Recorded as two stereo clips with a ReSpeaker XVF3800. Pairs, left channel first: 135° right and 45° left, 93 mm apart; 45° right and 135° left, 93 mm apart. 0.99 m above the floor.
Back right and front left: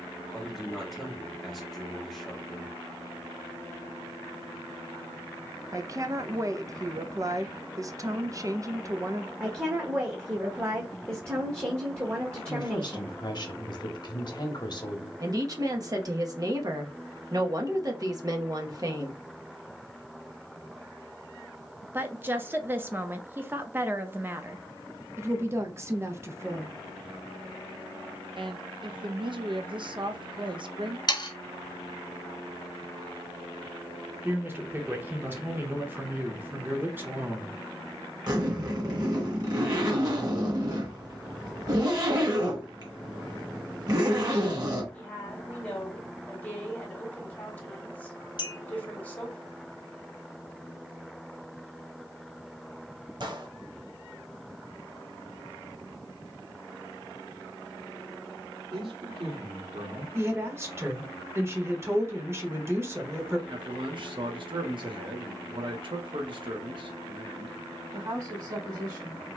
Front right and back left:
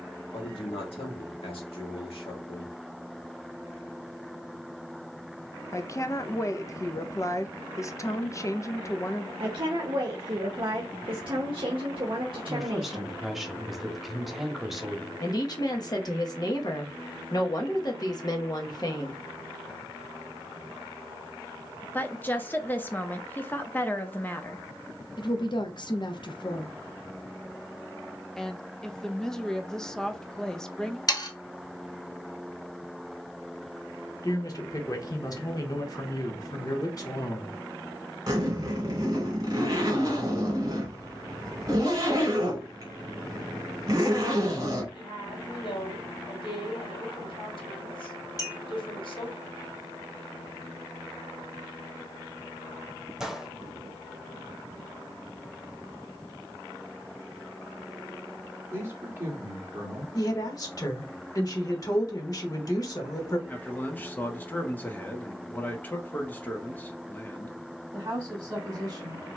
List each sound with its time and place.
0.3 s a man speaking: 45° right, 1.8 m
5.7 s a woman speaking: straight ahead, 0.6 m
9.4 s a woman speaking: 105° left, 1.0 m
12.5 s a woman speaking: 140° right, 1.0 m
15.2 s a woman speaking: 5° right, 1.0 m
21.9 s a woman speaking: straight ahead, 0.7 m
25.2 s a woman speaking: 15° right, 0.7 m
28.4 s a woman speaking: 35° left, 0.5 m
31.1 s sawing: 90° right, 0.9 m
34.2 s a man speaking: 15° right, 1.1 m
38.3 s a zipper: 90° left, 2 m
44.9 s a woman speaking: 60° right, 3 m
48.4 s a clink: 95° right, 1.5 m
53.2 s a gunshot: 50° left, 1.0 m
58.7 s a man speaking: 75° left, 2 m
60.1 s a woman speaking: 10° right, 1.4 m
63.5 s a man speaking: 25° left, 1.0 m
67.9 s a woman speaking: 90° left, 3 m